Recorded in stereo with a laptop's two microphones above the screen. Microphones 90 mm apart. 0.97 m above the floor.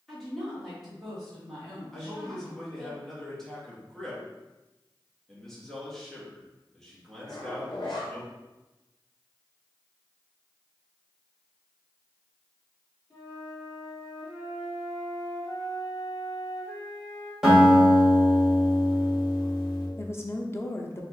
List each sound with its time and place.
0.1 s a woman speaking: 5° left (ahead or behind), 1.5 m
1.9 s a man speaking: 5° left (ahead or behind), 1.1 m
7.3 s a zipper: 55° left (ahead or behind), 1.0 m
13.1 s a flute: 55° left (ahead or behind), 1.9 m
17.4 s a guitar: 5° right (ahead or behind), 1.7 m
20.0 s a woman speaking: 30° left (ahead or behind), 0.7 m